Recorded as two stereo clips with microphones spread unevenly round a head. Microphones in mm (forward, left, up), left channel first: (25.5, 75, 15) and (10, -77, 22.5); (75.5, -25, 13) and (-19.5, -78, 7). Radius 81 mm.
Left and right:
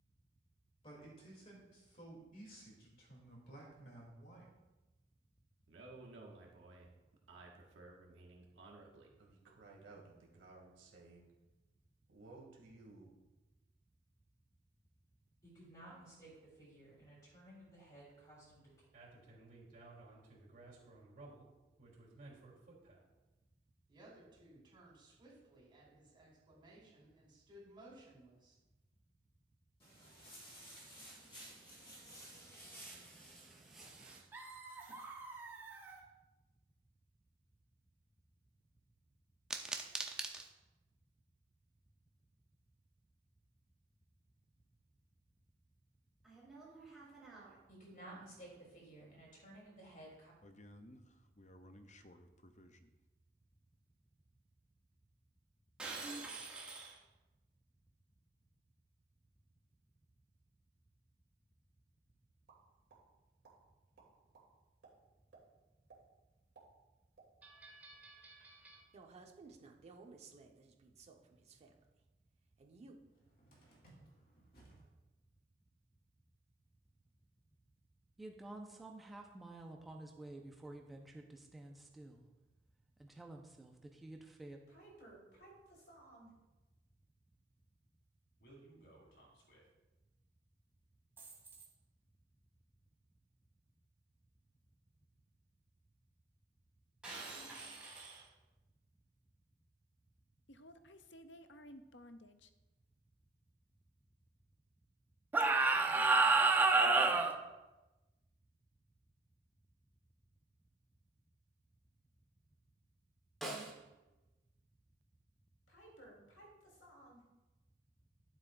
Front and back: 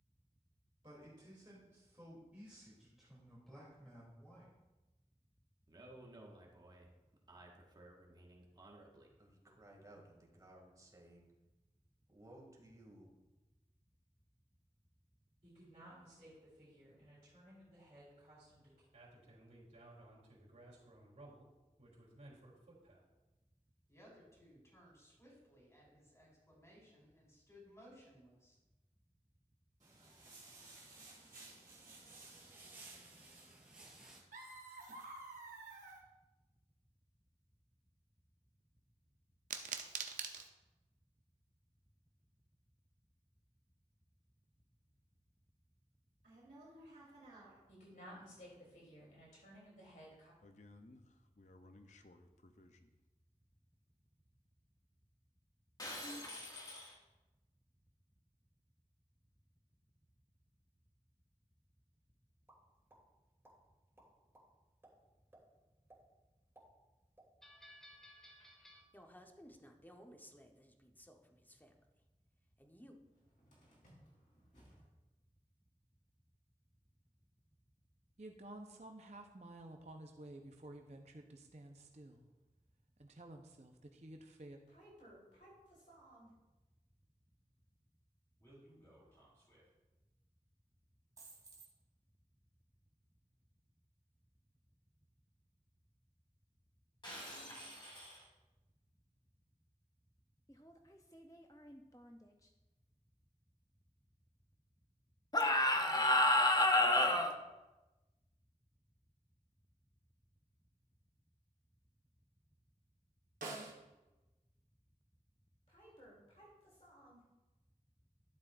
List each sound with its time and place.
0.8 s a man speaking: 145° left, 2.5 m; by 4.5 s 105° left, 3 m
5.7 s a man speaking: 100° right, 1.5 m
9.2 s a man speaking: 95° right, 2.5 m
15.4 s a woman speaking: 145° left, 3.5 m
18.9 s a man speaking: 135° right, 3 m
23.9 s a woman speaking: 35° right, 4.5 m
29.8 s footsteps: 140° left, 3 m; by 34.2 s 75° right, 1.7 m
34.3 s laughter: 175° right, 0.9 m
39.5 s a pop: straight behind, 0.6 m
46.2 s a woman speaking: 170° left, 2.5 m
47.7 s a woman speaking: 50° left, 3 m
50.4 s a man speaking: 40° left, 0.6 m
55.8 s breaking glass: 15° right, 1.6 m
62.5 s a pop: 85° right, 3 m
67.4 s a bell: 45° right, 1.4 m
68.9 s a woman speaking: 45° right, 1.1 m
73.0 s a cupboard door: 55° left, 2.5 m
78.2 s a woman speaking: 175° left, 0.7 m
84.7 s a woman speaking: 65° left, 4 m
88.4 s a man speaking: 105° left, 3.5 m
91.2 s a dropped coin: 155° right, 1.7 m
97.0 s breaking glass: 15° right, 4 m
100.5 s a woman speaking: 95° left, 0.5 m
105.3 s a scream: 20° right, 1.1 m
113.4 s a snare drum: 170° left, 1.2 m
115.7 s a woman speaking: 85° left, 2.5 m